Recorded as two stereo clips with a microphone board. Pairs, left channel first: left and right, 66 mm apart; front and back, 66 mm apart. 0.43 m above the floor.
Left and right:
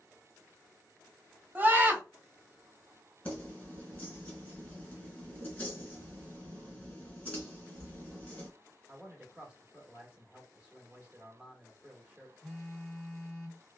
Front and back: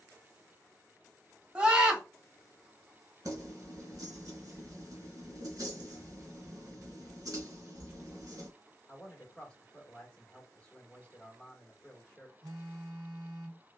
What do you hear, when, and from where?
1.6 s a scream: 120° right, 1.0 m
3.2 s keys jangling: 155° left, 1.4 m
8.9 s a man speaking: 35° right, 1.1 m
12.4 s a phone buzzing: 165° left, 0.9 m